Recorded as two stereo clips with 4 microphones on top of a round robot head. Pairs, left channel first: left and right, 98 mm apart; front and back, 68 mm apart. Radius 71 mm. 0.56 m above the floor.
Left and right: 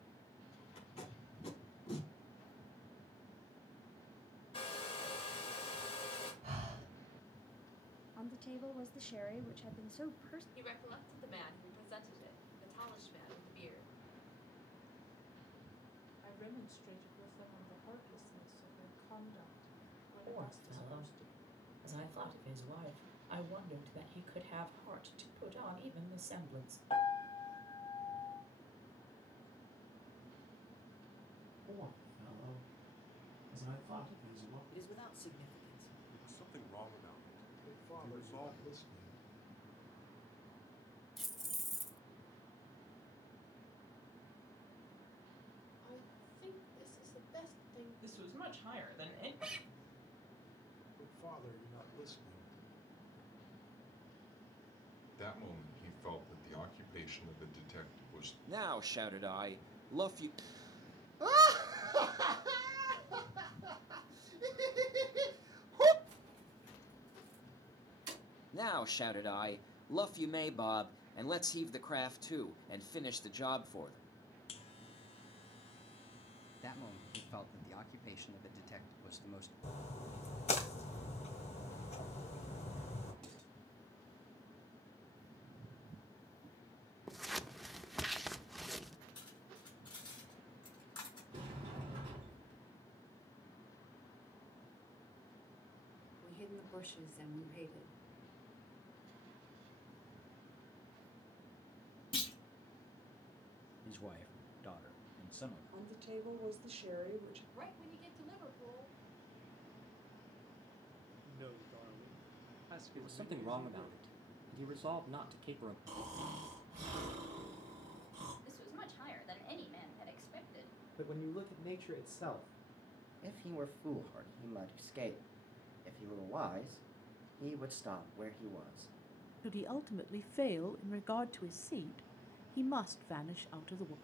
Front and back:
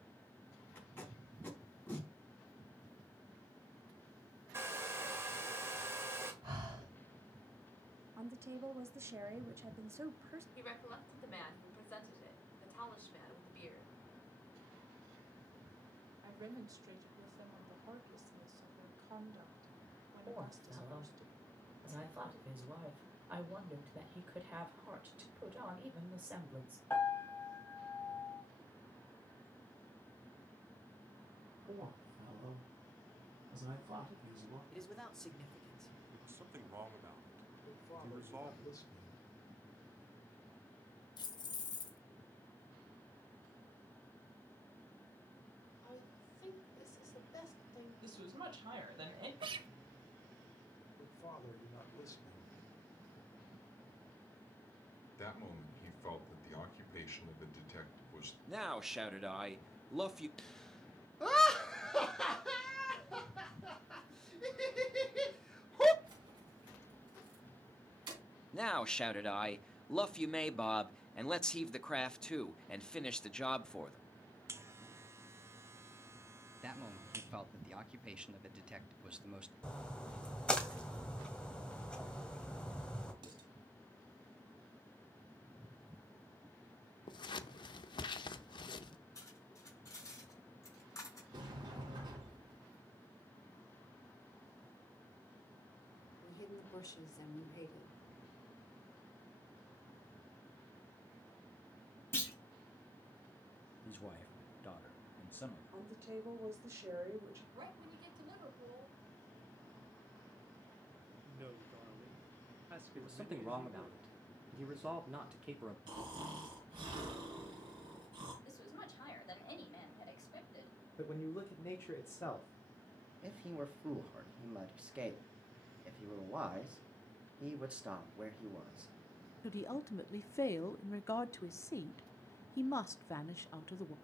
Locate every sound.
0.8 s tape being pulled: 65° left, 5 m
4.5 s a hair dryer: 125° left, 2 m
6.4 s breathing: 125° right, 3.5 m
8.2 s a woman speaking: 165° left, 0.9 m
10.6 s a woman speaking: 65° left, 6.5 m
16.2 s a woman speaking: 150° left, 2 m
20.3 s a woman speaking: 110° right, 2 m
26.9 s a piano: 60° left, 3 m
31.7 s a woman speaking: 140° right, 3.5 m
34.7 s a man speaking: 85° left, 2 m
36.1 s a man speaking: 145° left, 1.3 m
37.6 s a man speaking: 35° left, 2.5 m
41.2 s keys jangling: straight ahead, 1.4 m
45.8 s a woman speaking: 40° left, 3.5 m
48.0 s a woman speaking: 160° right, 3 m
49.4 s a guitar: 175° right, 0.8 m
51.0 s a man speaking: 40° left, 2.5 m
55.2 s a man speaking: 45° left, 2.5 m
58.5 s a man speaking: 100° right, 0.7 m
60.4 s laughter: 80° right, 0.8 m
66.0 s keys jangling: 145° right, 3.5 m
68.5 s a man speaking: 80° left, 0.8 m
74.5 s a buzzer: 125° left, 0.7 m
76.6 s a man speaking: 120° left, 0.9 m
79.6 s a splash: 80° left, 2 m
83.2 s dishes clattering: 175° left, 3 m
87.1 s scissors: straight ahead, 0.6 m
89.2 s cutlery clinking: 45° left, 4 m
91.3 s a sliding door: 140° right, 3.5 m
96.2 s a woman speaking: 20° left, 2 m
102.1 s a clunk: 55° left, 3 m
103.8 s a man speaking: 30° left, 0.7 m
105.7 s a woman speaking: 120° right, 1.8 m
107.5 s a woman speaking: 175° right, 2.5 m
111.2 s a woman speaking: 130° right, 0.8 m
113.0 s a man speaking: 110° right, 0.9 m
115.9 s snoring: 155° right, 3.5 m
118.4 s a woman speaking: 35° left, 3.5 m
121.0 s a man speaking: 50° left, 1.2 m
123.2 s a man speaking: 140° right, 1.3 m
129.4 s a woman speaking: 35° left, 0.8 m